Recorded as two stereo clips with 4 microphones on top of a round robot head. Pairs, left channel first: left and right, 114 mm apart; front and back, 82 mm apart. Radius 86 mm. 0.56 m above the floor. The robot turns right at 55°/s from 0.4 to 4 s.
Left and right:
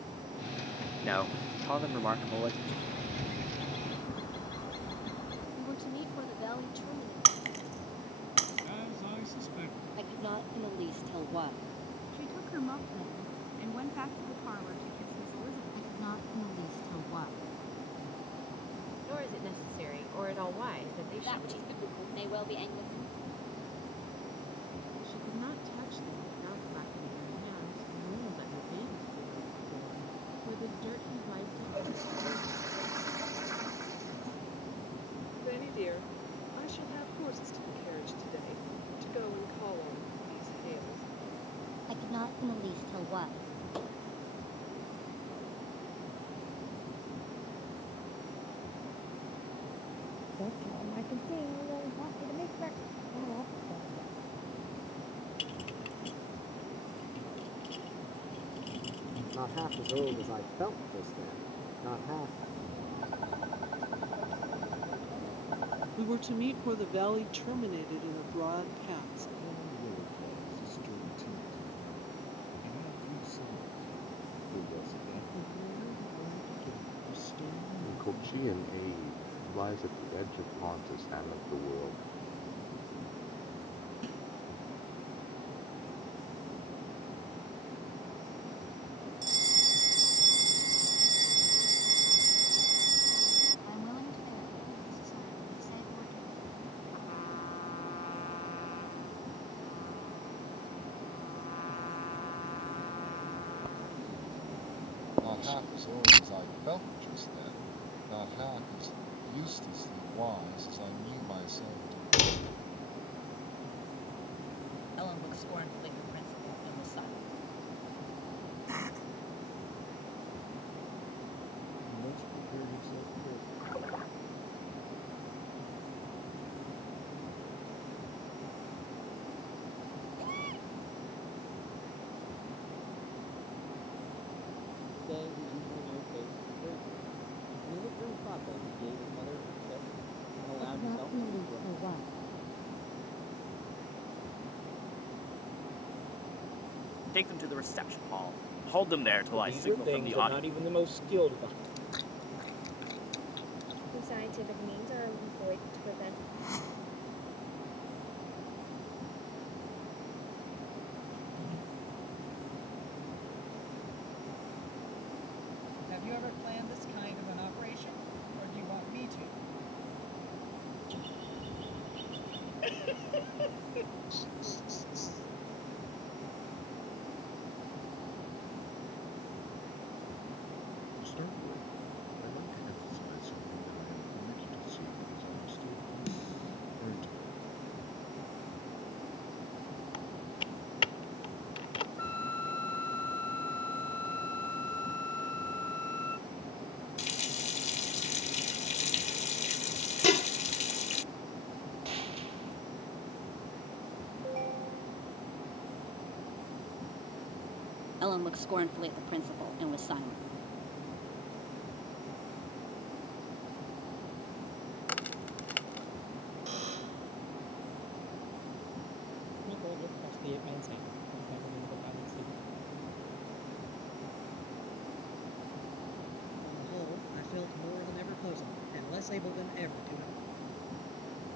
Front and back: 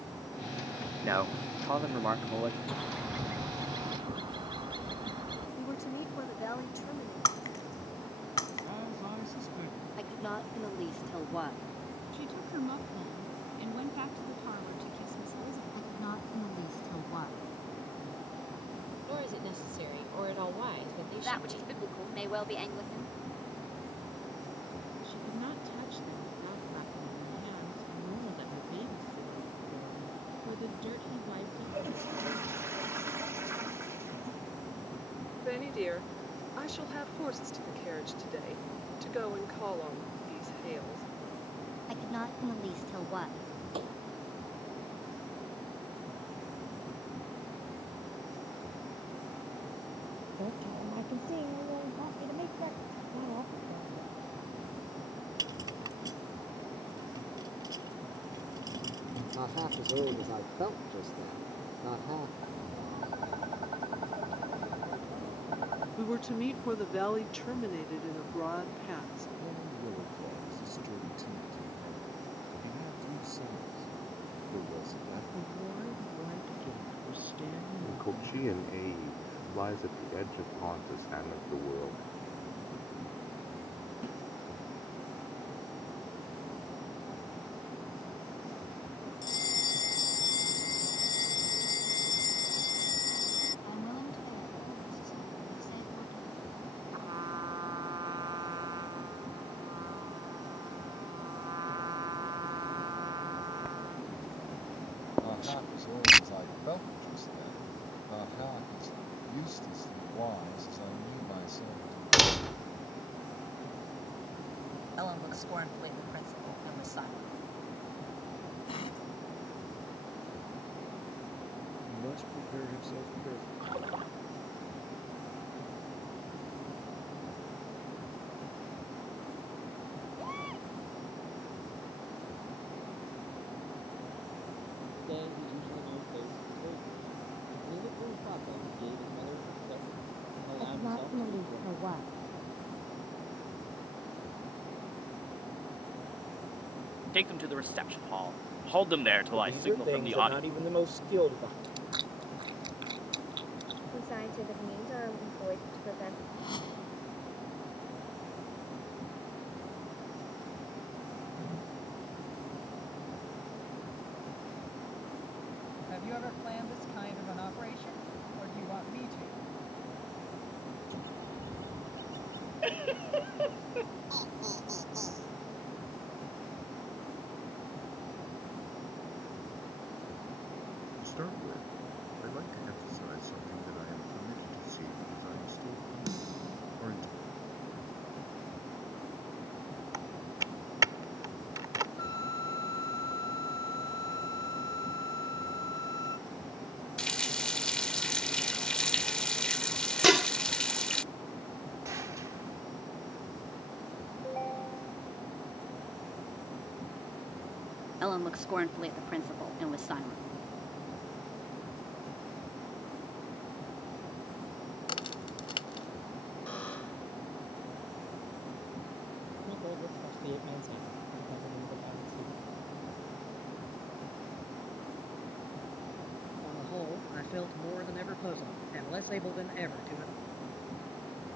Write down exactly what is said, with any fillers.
No, call them remarkable like We were to meet where the valley terminates. As I suspected. I could not in the least tell why. She took her muff then, and went back to the parlor to kiss Miss Elizabeth. I could not in the least tell why. Nor is it necessary, or at all wise, that they That which is biblical may well be Anglican. She could not touch them without blackening her hands, nor let her baby feel the floor, for the dirt he wiped up was Fanny dear, I shall have horses to the carriage today, to go and call on these Hales. I could not in the least tell why. Don't tell him I can see him really want me to make breakfast. I'll have to start it. Not half as old as I felt just then. Not half. We were to meet where the valley terminated in a broad pass. Young Yellowclaw was a sturdy tenant in the valley. He had three sons. There was Eph. The ward guard the gate was standing in Colchian Ae lies at the edge of Pontus and of the world. I'm willing to bear all that society may say or do. Not half as old as I felt just then. Not half as uselessly wise as I knew myself to be. Ellen looked scornfully at the principal and was silent. He must prepare himself carefully. Today his usually grave face was very grave, and he looked very thoughtful as he gave his mother a kiss and allowed himself to speak to her. Why. Take them to the reception hall. Hold them there till I signal from the audience. Not even the most skilled of them. What scientific means are employed to prevent. Have you ever planned this kind of an operation, or do you want me to? To start with, I'd like to emphasize something that I am permitted to see because I am still hungry. Our Ellen looked scornfully at the principal and was silent. Smith Oldrick touched the ape-man's hand and clambered into the pilot's seat. On the whole, I felt more than ever puzzled, and less able than ever to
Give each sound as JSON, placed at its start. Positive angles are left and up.
{"t": 1.0, "sound": "a man speaking", "azimuth_deg": 155}
{"t": 2.7, "sound": "a bird", "azimuth_deg": 80}
{"t": 5.6, "sound": "a woman speaking", "azimuth_deg": 45}
{"t": 7.2, "sound": "breaking glass", "azimuth_deg": -65}
{"t": 8.6, "sound": "a man speaking", "azimuth_deg": -115}
{"t": 10.0, "sound": "a woman speaking", "azimuth_deg": -80}
{"t": 12.1, "sound": "a woman speaking", "azimuth_deg": -170}
{"t": 15.8, "sound": "a woman speaking", "azimuth_deg": 40}
{"t": 19.1, "sound": "a woman speaking", "azimuth_deg": -170}
{"t": 21.2, "sound": "a woman speaking", "azimuth_deg": 80}
{"t": 25.0, "sound": "a woman speaking", "azimuth_deg": -150}
{"t": 31.6, "sound": "a toilet flushing", "azimuth_deg": -140}
{"t": 35.5, "sound": "a woman speaking", "azimuth_deg": 95}
{"t": 41.9, "sound": "a woman speaking", "azimuth_deg": -90}
{"t": 43.7, "sound": "a thud", "azimuth_deg": 180}
{"t": 50.4, "sound": "a woman speaking", "azimuth_deg": 170}
{"t": 55.4, "sound": "a rattle", "azimuth_deg": 140}
{"t": 59.3, "sound": "a man speaking", "azimuth_deg": -155}
{"t": 62.4, "sound": "tapping", "azimuth_deg": -135}
{"t": 66.0, "sound": "a woman speaking", "azimuth_deg": -80}
{"t": 69.4, "sound": "a man speaking", "azimuth_deg": 135}
{"t": 75.3, "sound": "a woman speaking", "azimuth_deg": 110}
{"t": 77.8, "sound": "a man speaking", "azimuth_deg": 45}
{"t": 84.0, "sound": "a snare drum", "azimuth_deg": -105}
{"t": 89.2, "sound": "a bell", "azimuth_deg": -40}
{"t": 93.7, "sound": "a woman speaking", "azimuth_deg": 35}
{"t": 96.9, "sound": "a trumpet", "azimuth_deg": 145}
{"t": 103.7, "sound": "writing", "azimuth_deg": -95}
{"t": 105.2, "sound": "a man speaking", "azimuth_deg": -50}
{"t": 112.1, "sound": "a door slam", "azimuth_deg": 90}
{"t": 115.0, "sound": "a woman speaking", "azimuth_deg": 140}
{"t": 118.7, "sound": "a cough", "azimuth_deg": -25}
{"t": 121.9, "sound": "a man speaking", "azimuth_deg": 95}
{"t": 123.6, "sound": "a splash", "azimuth_deg": 160}
{"t": 130.2, "sound": "a baby crying", "azimuth_deg": -95}
{"t": 135.0, "sound": "a man speaking", "azimuth_deg": -175}
{"t": 140.6, "sound": "a woman speaking", "azimuth_deg": 140}
{"t": 147.1, "sound": "a man speaking", "azimuth_deg": 130}
{"t": 149.3, "sound": "a man speaking", "azimuth_deg": -135}
{"t": 151.6, "sound": "chewing", "azimuth_deg": 155}
{"t": 153.9, "sound": "a woman speaking", "azimuth_deg": -80}
{"t": 156.3, "sound": "a whoosh", "azimuth_deg": 25}
{"t": 161.1, "sound": "a drawer", "azimuth_deg": -110}
{"t": 165.9, "sound": "a woman speaking", "azimuth_deg": -80}
{"t": 170.9, "sound": "a bird", "azimuth_deg": -115}
{"t": 172.6, "sound": "a giggle", "azimuth_deg": 110}
{"t": 174.1, "sound": "laughter", "azimuth_deg": 125}
{"t": 181.0, "sound": "a man speaking", "azimuth_deg": 125}
{"t": 186.1, "sound": "a snare drum", "azimuth_deg": 140}
{"t": 189.9, "sound": "typing on a keyboard", "azimuth_deg": 135}
{"t": 192.0, "sound": "a flute", "azimuth_deg": 20}
{"t": 197.0, "sound": "a running tap", "azimuth_deg": 80}
{"t": 200.0, "sound": "dishes clattering", "azimuth_deg": 95}
{"t": 201.8, "sound": "a gunshot", "azimuth_deg": -125}
{"t": 204.2, "sound": "a ringtone", "azimuth_deg": -75}
{"t": 208.0, "sound": "a woman speaking", "azimuth_deg": -100}
{"t": 214.8, "sound": "a crack", "azimuth_deg": 15}
{"t": 216.5, "sound": "a buzzer", "azimuth_deg": -75}
{"t": 219.5, "sound": "a man speaking", "azimuth_deg": -135}
{"t": 226.4, "sound": "a man speaking", "azimuth_deg": 70}